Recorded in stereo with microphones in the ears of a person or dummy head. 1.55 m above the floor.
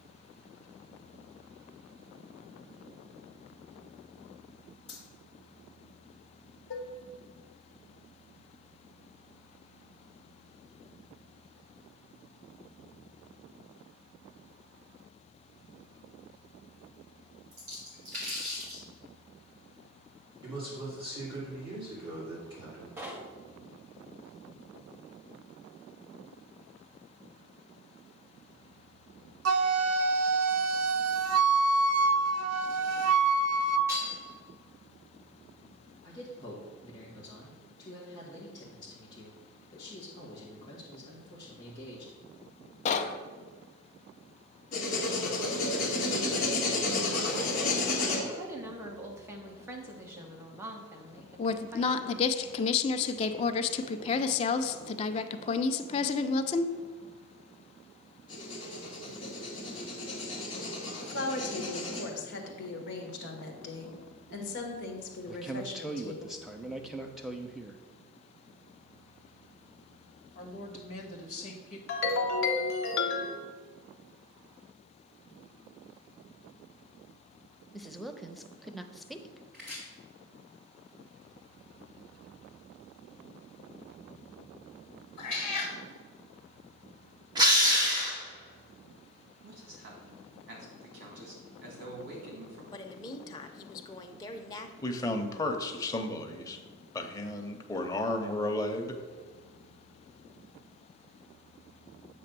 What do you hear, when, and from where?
4.9 s a dropped coin: 30° left (ahead or behind), 2.5 m
6.7 s dishes clattering: 60° left (ahead or behind), 1.0 m
17.5 s a splash: 55° right (ahead or behind), 3 m
20.4 s a man speaking: 25° right (ahead or behind), 3.5 m
23.0 s knocking: 15° right (ahead or behind), 0.9 m
29.4 s a flute: 70° right (ahead or behind), 0.5 m
33.9 s hammering: 20° right (ahead or behind), 2.5 m
36.0 s a man speaking: 15° left (ahead or behind), 1.3 m
42.9 s knocking: 45° left (ahead or behind), 0.5 m
44.7 s writing: 45° left (ahead or behind), 1.5 m
48.3 s a woman speaking: 20° right (ahead or behind), 0.9 m
51.4 s a woman speaking: 40° left (ahead or behind), 0.5 m
58.3 s writing: 20° left (ahead or behind), 1.7 m
61.0 s a woman speaking: 60° left (ahead or behind), 1.3 m
65.3 s a man speaking: 5° right (ahead or behind), 0.6 m
70.3 s a woman speaking: 35° left (ahead or behind), 1.3 m
71.9 s a ringtone: 60° left (ahead or behind), 1.0 m
77.7 s a woman speaking: 5° left (ahead or behind), 0.5 m
79.5 s chopping: 10° right (ahead or behind), 3 m
85.2 s a cat meowing: 40° left (ahead or behind), 2 m
87.3 s a drill: 30° right (ahead or behind), 1.5 m
89.4 s a man speaking: 65° right (ahead or behind), 2 m
92.7 s a woman speaking: 25° left (ahead or behind), 0.7 m
94.8 s a man speaking: 25° left (ahead or behind), 0.7 m